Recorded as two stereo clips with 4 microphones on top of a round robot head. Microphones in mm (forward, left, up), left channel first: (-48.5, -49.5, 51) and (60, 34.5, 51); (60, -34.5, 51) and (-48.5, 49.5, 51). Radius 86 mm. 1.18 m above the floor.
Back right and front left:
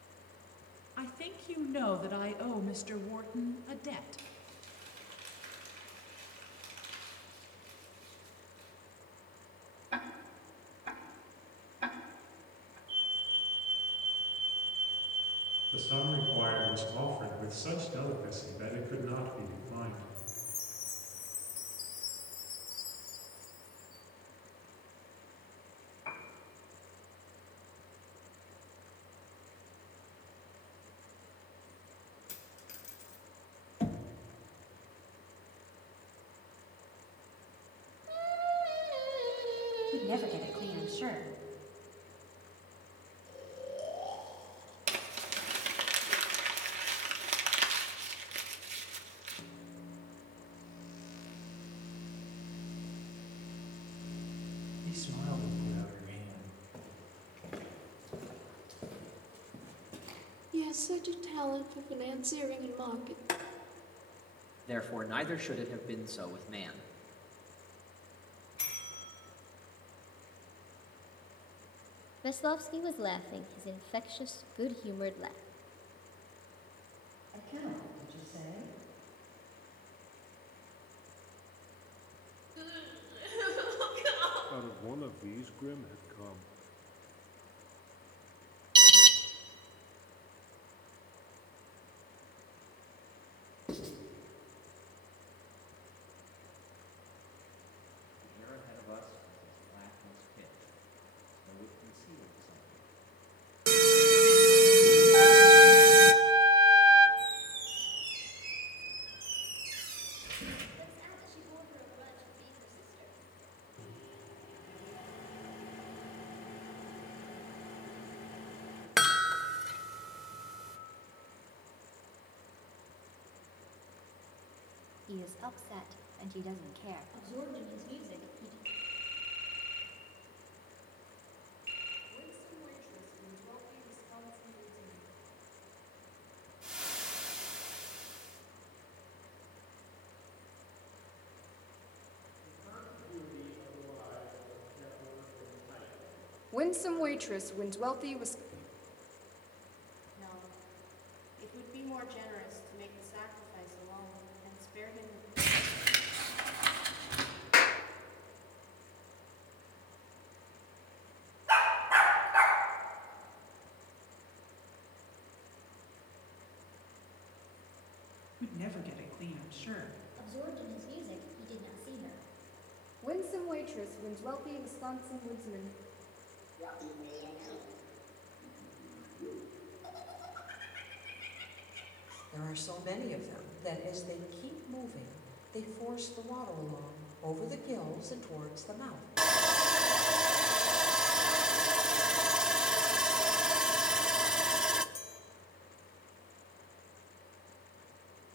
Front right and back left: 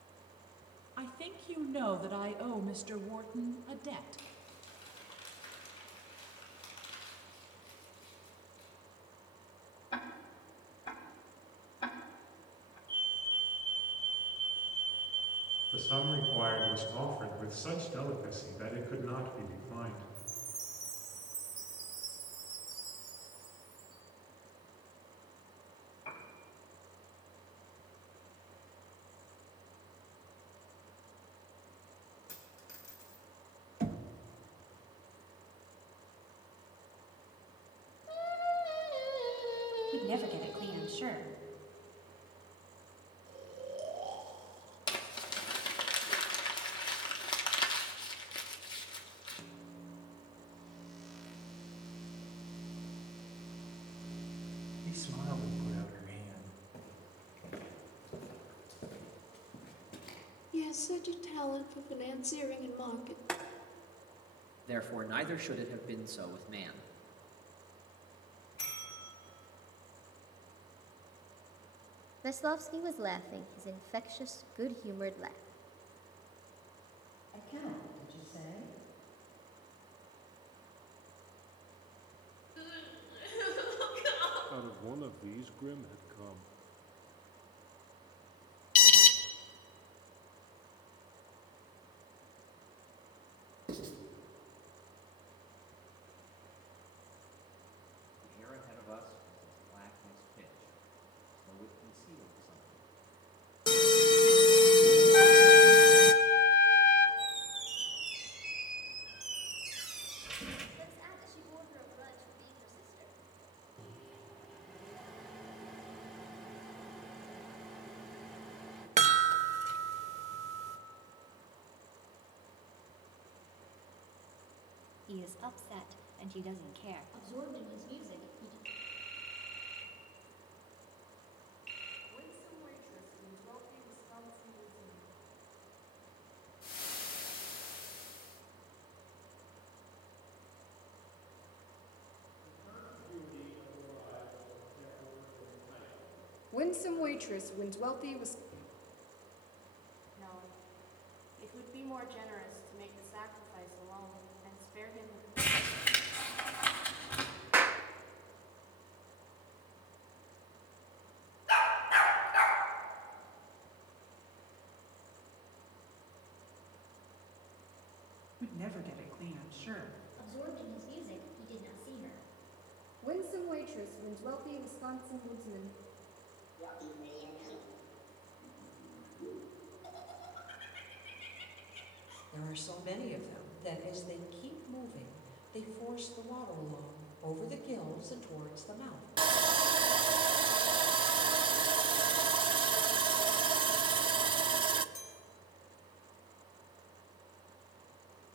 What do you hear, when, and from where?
1.0 s a woman speaking: 160° right, 1.1 m
4.2 s crumpling: 10° left, 4 m
9.9 s ticking: 5° left, 1.2 m
12.9 s a fire alarm: 35° left, 5 m
15.7 s a man speaking: 40° left, 6.5 m
20.1 s a chime: 155° right, 2.0 m
26.1 s a piano: 85° right, 2 m
32.3 s a dropped coin: 105° right, 1.3 m
33.8 s knocking: 170° left, 0.9 m
38.1 s singing: 25° left, 1.2 m
39.9 s a woman speaking: 95° left, 2 m
43.3 s snoring: 165° left, 2 m
44.9 s crumpling: 10° left, 0.8 m
49.4 s a microwave: 125° right, 1.1 m
54.9 s a man speaking: 70° left, 3 m
56.7 s footsteps: 60° right, 5.5 m; by 60.2 s 10° right, 3 m
60.5 s a woman speaking: 5° right, 1.1 m
63.3 s boiling: 120° right, 1.2 m
64.7 s a man speaking: 135° left, 1.3 m
68.6 s a bell: 90° right, 5 m
72.2 s a woman speaking: 165° right, 0.5 m
77.3 s a woman speaking: 10° left, 3 m
82.6 s crying: 25° right, 2 m
84.5 s a man speaking: 165° left, 0.5 m
88.8 s an alarm: 20° right, 0.6 m
93.7 s writing: 120° left, 2.5 m
98.2 s a man speaking: 120° right, 1.3 m
103.7 s an alarm: 20° left, 0.5 m
105.1 s a trumpet: 25° right, 1.0 m
107.2 s a squeak: 55° left, 2 m
110.8 s a woman speaking: 75° left, 3.5 m
113.8 s a microwave: 125° right, 2.5 m
119.0 s a chime: 125° left, 1.0 m
125.1 s a woman speaking: 100° left, 1.0 m
127.1 s a woman speaking: 85° left, 5 m
128.7 s a phone ringing: 45° left, 2.5 m
132.1 s a woman speaking: 115° right, 4 m
136.6 s frying: 45° right, 1.5 m
142.4 s a man speaking: 75° right, 5.5 m
146.5 s a woman speaking: 50° right, 0.9 m
148.5 s a microwave: 40° right, 1.8 m
150.2 s a woman speaking: 140° right, 2.5 m
155.4 s crumpling: 35° left, 1.6 m
157.5 s a clap: 145° right, 0.6 m
161.5 s a dog barking: 35° right, 5 m
168.4 s a woman speaking: 150° right, 1.7 m
170.2 s a woman speaking: 15° right, 4.5 m
173.0 s a woman speaking: 130° left, 1.1 m
176.6 s laughter: 80° right, 4 m
182.3 s a woman speaking: 80° right, 2 m
189.2 s sawing: 120° left, 0.6 m
194.9 s a chime: 70° right, 2.5 m